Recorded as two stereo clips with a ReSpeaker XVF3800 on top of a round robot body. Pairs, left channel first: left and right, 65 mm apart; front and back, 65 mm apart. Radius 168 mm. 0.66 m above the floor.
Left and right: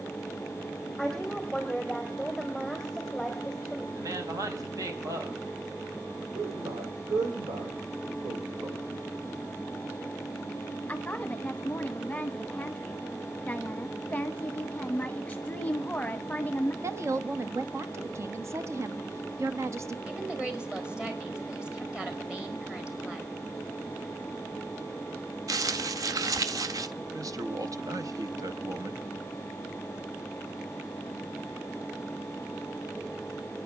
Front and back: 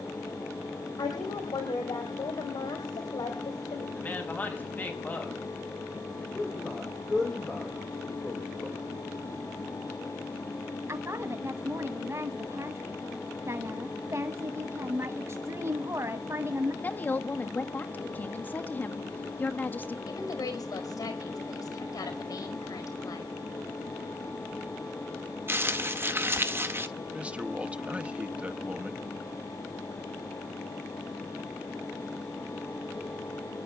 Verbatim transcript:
I do not wonder that though the mask of life is too. The man behind is a big bug. Good bug, good bug, good bug. I thought of it next morning and ran to the pantry. Diana, fancy if you can my extreme horror at finding a... Then the old woman went back to the king and said to him, Your Majesty, even the greatest love stagnates if it is kept out of the main current of life. Mister Walton, I hate that woman.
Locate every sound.
1.0 s a woman speaking: 5° left, 4 m
4.0 s a woman speaking: 65° right, 4.5 m
6.3 s a man speaking: 80° right, 4 m
10.9 s a woman speaking: 150° left, 1.1 m
16.8 s a woman speaking: 55° right, 1.4 m
20.1 s a woman speaking: 15° right, 5 m
25.5 s crumpling: 125° right, 1.2 m
27.1 s a man speaking: 110° right, 1.6 m